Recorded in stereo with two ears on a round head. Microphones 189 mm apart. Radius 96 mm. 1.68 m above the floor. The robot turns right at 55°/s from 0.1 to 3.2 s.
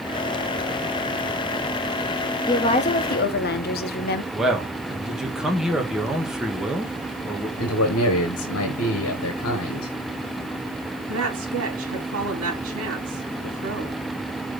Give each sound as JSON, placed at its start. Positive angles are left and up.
{"t": 2.5, "sound": "a woman speaking", "azimuth_deg": 20, "distance_m": 0.8}
{"t": 4.3, "sound": "a man speaking", "side_deg": -5, "distance_m": 1.8}
{"t": 7.6, "sound": "a man speaking", "side_deg": 80, "distance_m": 1.4}
{"t": 11.1, "sound": "a woman speaking", "side_deg": -80, "distance_m": 3.0}